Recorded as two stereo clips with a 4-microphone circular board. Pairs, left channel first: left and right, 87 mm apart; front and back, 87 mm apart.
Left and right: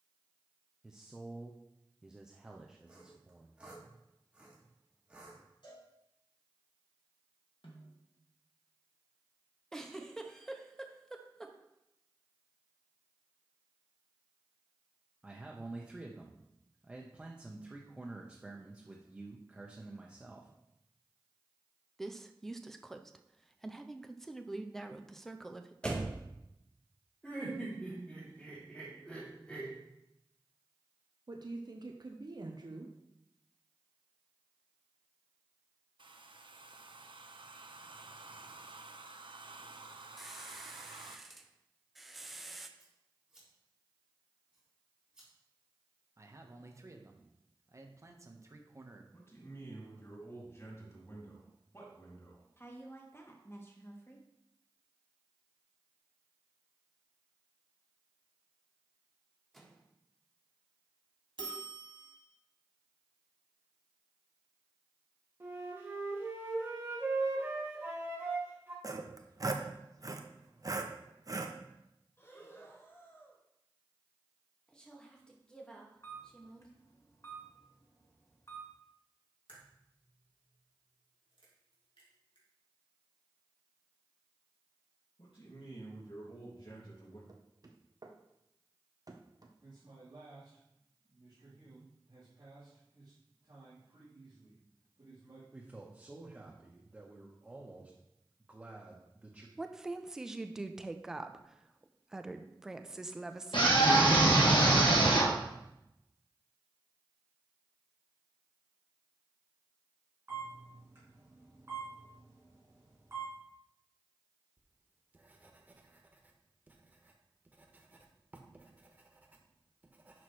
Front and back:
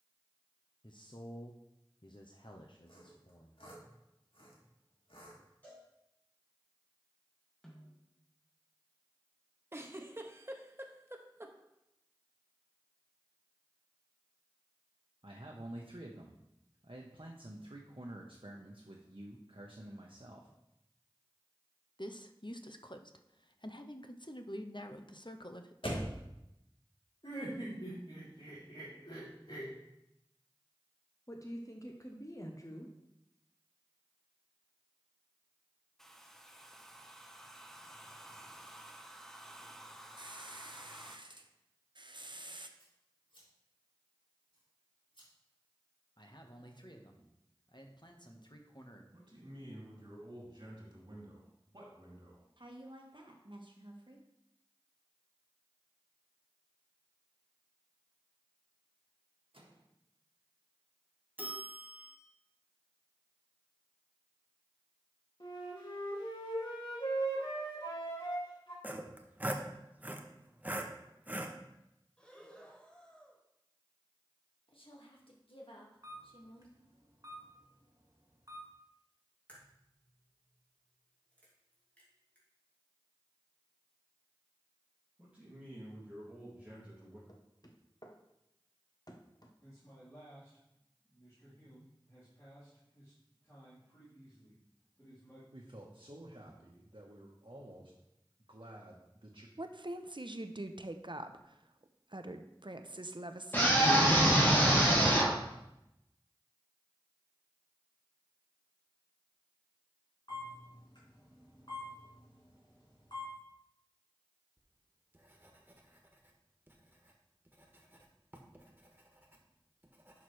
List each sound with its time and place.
0.8 s a man speaking: 5° right, 0.6 m
2.9 s sawing: 10° right, 2 m
5.6 s a cowbell: 70° left, 3.5 m
7.6 s a snare drum: 80° left, 1.8 m
9.7 s a giggle: 170° left, 0.8 m
15.2 s a man speaking: 170° right, 0.9 m
22.0 s a woman speaking: 5° left, 0.6 m
25.8 s a door slam: 10° left, 1.3 m
27.2 s laughter: 10° left, 3 m
31.3 s a woman speaking: 55° right, 0.8 m
36.0 s a hair dryer: 85° right, 0.7 m
40.2 s a squeak: straight behind, 0.6 m
42.8 s scissors: 10° right, 4 m
46.2 s a man speaking: 35° right, 1.2 m
49.1 s a man speaking: 150° left, 2.5 m
52.6 s a woman speaking: 155° left, 1.4 m
59.5 s a microwave: 175° left, 1.4 m
61.4 s a bell: 110° right, 2 m
65.4 s a flute: 25° right, 2 m
68.8 s sawing: 115° right, 0.7 m
72.2 s breathing: 65° left, 1.3 m
74.7 s a woman speaking: 10° left, 1.9 m
76.0 s a camera shutter: 140° left, 1.8 m
79.5 s a crack: 70° left, 2.5 m
85.2 s a man speaking: 105° left, 2.5 m
87.3 s knocking: 45° right, 0.9 m
89.6 s a man speaking: 55° right, 3.5 m
95.5 s a man speaking: 165° right, 1.1 m
99.6 s a woman speaking: 170° right, 0.6 m
103.5 s a scream: 65° left, 1.1 m
110.3 s a camera shutter: 30° right, 4.5 m
114.6 s writing: 140° right, 1.2 m